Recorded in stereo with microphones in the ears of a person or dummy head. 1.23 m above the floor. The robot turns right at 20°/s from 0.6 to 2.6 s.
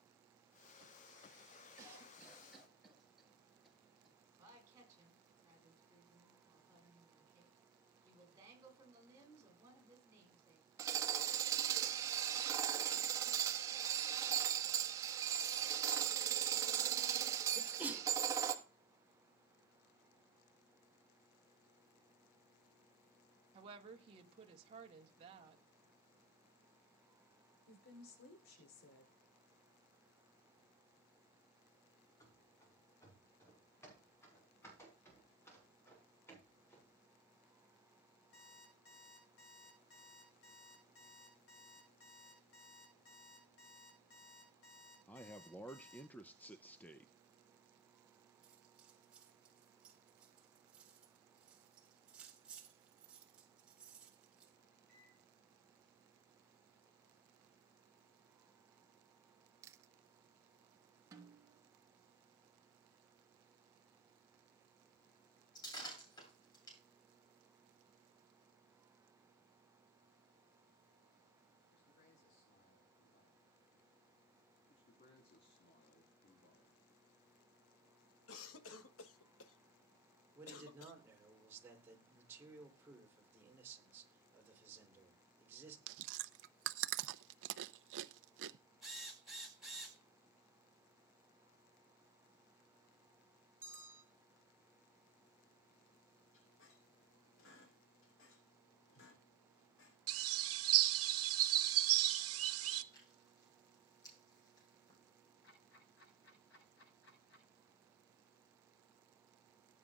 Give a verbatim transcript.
If I catch him, cried the prisoner, while hugging him on cake, he will dangle from the limbs of one of his namesakes. However, he had put his heart into that. "You've been asleep," she said. I have large interests at stake. Francis smiled. What he did not know was that the material proof of the innocence of the fazender existed.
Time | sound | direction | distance
1.8 | a cough | 15° right (ahead or behind) | 5 m
4.4 | a woman speaking | 15° right (ahead or behind) | 10 m
10.8 | hammering | 20° right (ahead or behind) | 1.5 m
17.6 | a sneeze | 10° right (ahead or behind) | 2 m
23.5 | a woman speaking | 30° right (ahead or behind) | 2.0 m
27.7 | a woman speaking | 70° left (ahead or behind) | 3.5 m
32.2 | running footsteps | 25° left (ahead or behind) | 5.5 m
38.3 | an alarm clock | 85° left | 6 m
45.1 | a man speaking | 15° left (ahead or behind) | 0.6 m
48.4 | keys jangling | 5° right (ahead or behind) | 4.5 m
54.9 | a microwave | 10° left (ahead or behind) | 5 m
59.6 | chewing | 15° right (ahead or behind) | 0.7 m
61.1 | a snare drum | 20° right (ahead or behind) | 2.5 m
65.5 | breaking glass | 25° left (ahead or behind) | 9 m
71.7 | a man speaking | 45° left (ahead or behind) | 4 m
74.7 | a man speaking | 50° left (ahead or behind) | 2 m
78.3 | a cough | 85° left | 1.2 m
80.3 | a man speaking | 10° right (ahead or behind) | 3.5 m
85.9 | chewing | 75° right (ahead or behind) | 0.7 m
88.8 | a drill | 5° right (ahead or behind) | 3 m
93.6 | a bell | 15° right (ahead or behind) | 2.5 m
96.3 | a squeak | 85° left | 3 m
100.1 | a bird | 75° right (ahead or behind) | 0.9 m
102.9 | tearing paper | 25° left (ahead or behind) | 9 m
105.4 | ticking | 80° left | 7 m